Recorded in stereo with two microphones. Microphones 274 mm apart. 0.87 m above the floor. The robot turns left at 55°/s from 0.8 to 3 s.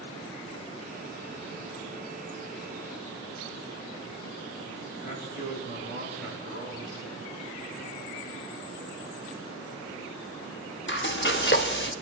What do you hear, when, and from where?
5.0 s a man speaking: 35° left (ahead or behind), 5.5 m
10.9 s frying: 40° left (ahead or behind), 1.1 m